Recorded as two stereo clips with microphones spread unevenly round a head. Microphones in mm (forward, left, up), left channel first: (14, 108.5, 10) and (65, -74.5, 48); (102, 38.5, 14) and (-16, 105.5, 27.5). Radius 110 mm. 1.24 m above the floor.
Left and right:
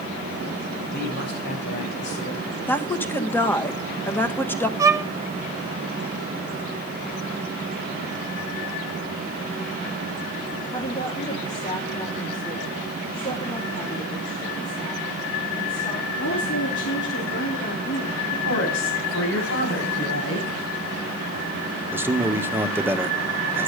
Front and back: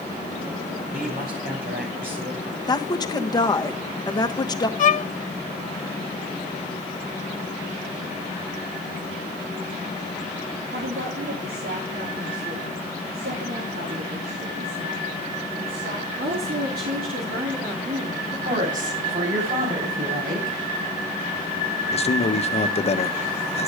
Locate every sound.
0.9 s a man speaking: 150° left, 6 m; by 2.6 s 140° left, 7 m
2.7 s a woman speaking: 30° left, 1.7 m
4.8 s a violin: 10° right, 0.6 m
10.7 s a woman speaking: 175° left, 2.5 m
16.2 s a woman speaking: 140° left, 3 m
18.4 s a woman speaking: 135° left, 9 m
21.9 s a man speaking: 10° left, 1.4 m